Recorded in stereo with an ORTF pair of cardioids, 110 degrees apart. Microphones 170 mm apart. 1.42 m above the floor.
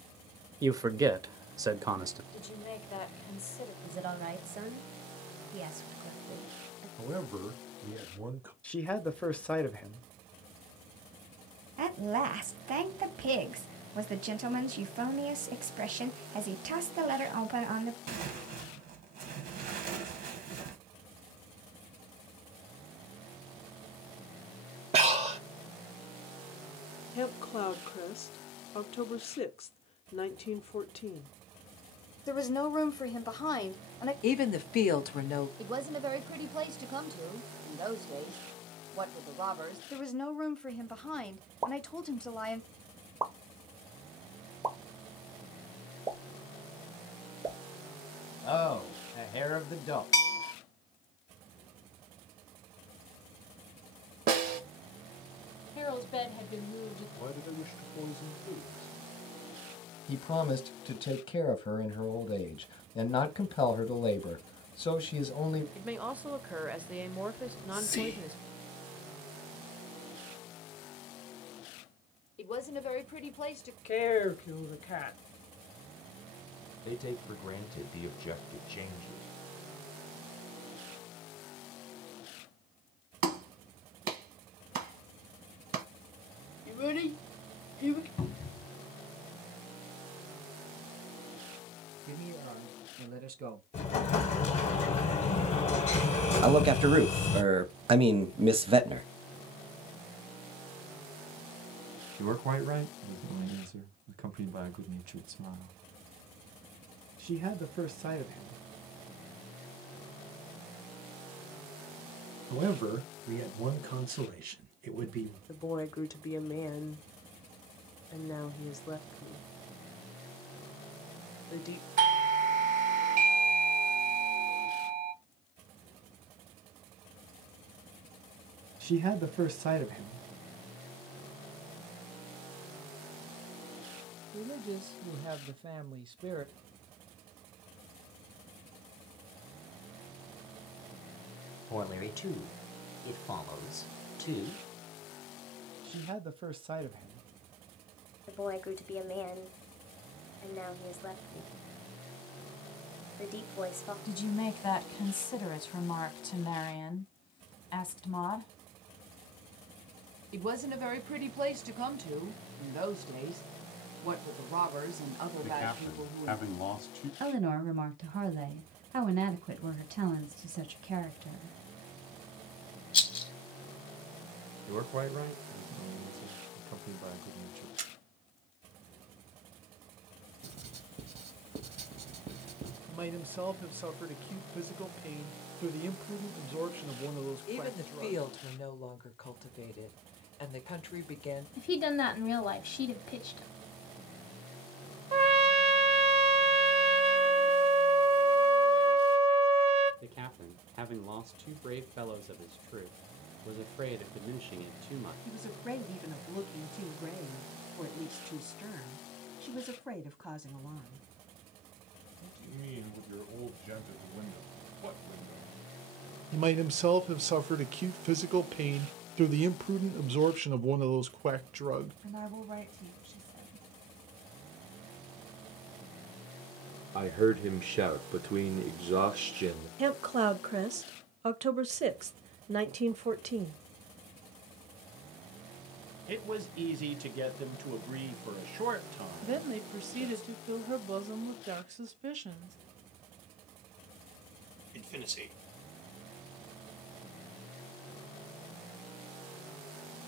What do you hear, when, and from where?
0.6 s a man speaking: 20° right, 0.5 m
2.3 s a woman speaking: 40° left, 0.8 m
3.8 s a woman speaking: 60° right, 0.8 m
7.0 s a man speaking: 10° right, 0.6 m
8.6 s a man speaking: 10° left, 0.6 m
11.8 s a woman speaking: 55° right, 0.8 m
18.1 s tearing paper: 70° right, 1.0 m
24.9 s breathing: 45° right, 0.6 m
27.1 s a woman speaking: 40° left, 0.6 m
32.3 s a woman speaking: 25° left, 0.7 m
34.2 s a woman speaking: 65° left, 0.6 m
35.6 s a woman speaking: 25° right, 0.6 m
39.9 s a woman speaking: 5° left, 0.6 m
41.6 s a pop: 20° right, 0.5 m
48.4 s a man speaking: 35° left, 0.9 m
50.1 s a bell: 25° left, 0.6 m
54.3 s a snare drum: 65° right, 0.8 m
55.8 s a woman speaking: 35° left, 0.9 m
57.2 s a man speaking: 35° left, 0.7 m
60.1 s a man speaking: 35° left, 0.9 m
65.8 s a woman speaking: 10° right, 0.5 m
67.4 s whispering: 50° left, 0.5 m
72.4 s a woman speaking: 40° left, 0.7 m
73.8 s a woman speaking: 50° left, 0.8 m
76.8 s a man speaking: 30° left, 0.9 m
83.2 s a clap: 70° right, 1.0 m
86.7 s a child speaking: 50° left, 0.8 m
88.2 s a cupboard door: 30° left, 0.9 m
92.1 s a man speaking: 65° right, 1.0 m
93.7 s an explosion: 45° left, 0.8 m
96.4 s a man speaking: 35° right, 0.6 m
102.2 s a man speaking: 60° right, 0.9 m
107.2 s a man speaking: 70° right, 1.0 m
112.5 s a man speaking: 70° right, 1.0 m
115.5 s a woman speaking: 20° left, 0.7 m
122.0 s a doorbell: 55° right, 0.5 m
128.8 s a man speaking: 70° right, 1.0 m
134.3 s a man speaking: 30° right, 0.6 m
141.7 s a man speaking: 20° left, 0.8 m
145.8 s a man speaking: 35° right, 0.7 m
148.3 s a woman speaking: 15° left, 0.7 m
154.1 s a woman speaking: 30° left, 0.9 m
160.3 s a woman speaking: 60° right, 0.9 m
165.4 s a man speaking: 55° left, 0.7 m
167.2 s a woman speaking: 65° right, 0.9 m
172.9 s a rattle: 35° left, 0.9 m
174.7 s a man speaking: 60° right, 0.7 m
177.8 s a camera shutter: 55° right, 0.7 m
180.4 s writing: 45° right, 0.7 m
182.9 s a man speaking: 10° right, 0.5 m
187.5 s a woman speaking: 40° left, 0.7 m
191.6 s a woman speaking: 60° left, 0.8 m
195.1 s a trumpet: 40° right, 0.5 m
200.0 s a man speaking: 40° right, 0.5 m
205.2 s a woman speaking: straight ahead, 0.7 m
212.2 s a man speaking: 60° right, 0.8 m
216.3 s a man speaking: 50° right, 0.5 m
222.0 s a woman speaking: 60° right, 0.8 m
226.9 s a man speaking: 55° right, 0.5 m
229.8 s a woman speaking: 45° right, 0.6 m
236.1 s a man speaking: 55° right, 0.8 m
239.2 s a woman speaking: 50° right, 0.7 m
244.7 s a man speaking: 70° right, 1.0 m